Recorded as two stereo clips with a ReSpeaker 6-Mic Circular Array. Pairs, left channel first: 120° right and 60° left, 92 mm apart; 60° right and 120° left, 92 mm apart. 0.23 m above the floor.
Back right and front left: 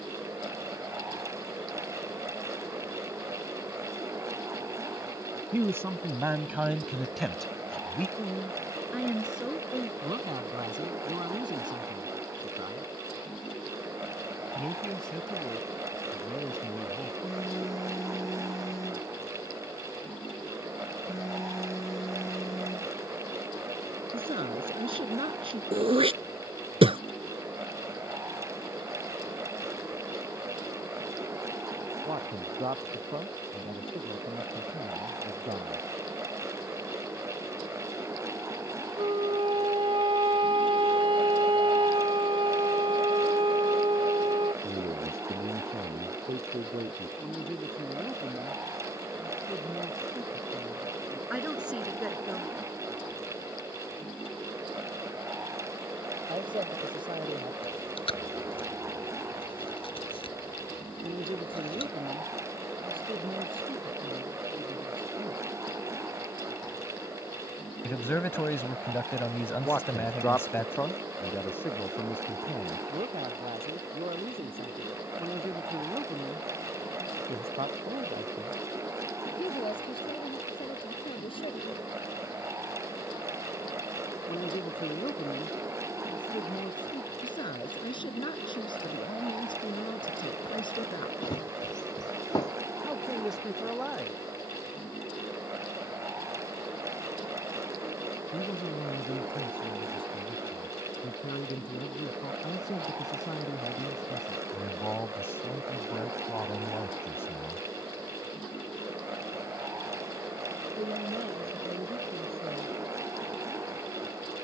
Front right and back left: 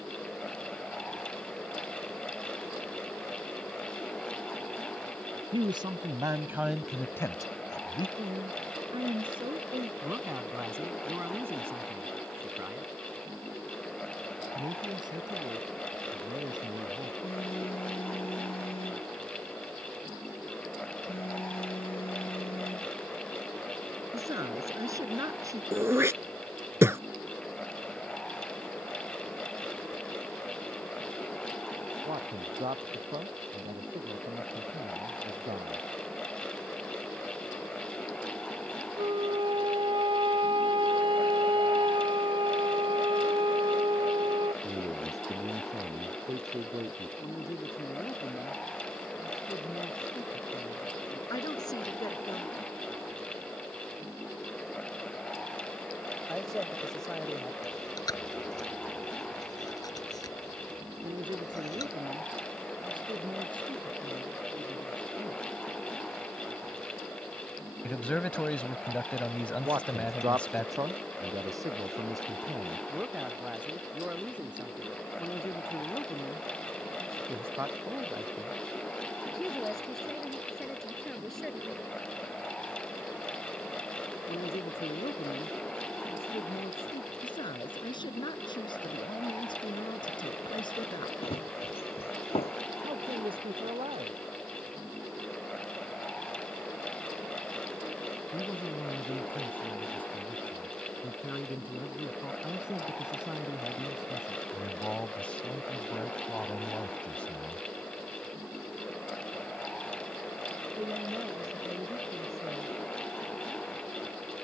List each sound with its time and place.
5.5 s a man speaking: 120° left; by 8.1 s 45° right
8.2 s a woman speaking: 140° left
10.0 s a woman speaking: 60° left
14.6 s a man speaking: 160° left
17.2 s a phone buzzing: 65° right
24.1 s a woman speaking: 70° left
25.7 s throat clearing: 60° left
32.0 s a man speaking: 95° left
39.0 s a flute: 90° left
44.6 s a man speaking: 65° left
47.2 s a man speaking: 5° right
51.3 s a woman speaking: 20° right
56.3 s a man speaking: 25° left
57.6 s chewing: 105° right
61.0 s a man speaking: 85° left
67.8 s a man speaking: 115° right
69.7 s a man speaking: 175° left
72.9 s a woman speaking: 40° left
75.2 s a man speaking: straight ahead
77.3 s a man speaking: 50° left
79.3 s a woman speaking: 145° right
84.3 s a man speaking: 80° right
87.2 s a woman speaking: 90° right
91.2 s running footsteps: 80° right; by 92.6 s 70° right
92.8 s a man speaking: 145° left
98.3 s a man speaking: 130° right
102.4 s a man speaking: 160° right
104.5 s a man speaking: 115° right
110.8 s a woman speaking: 60° left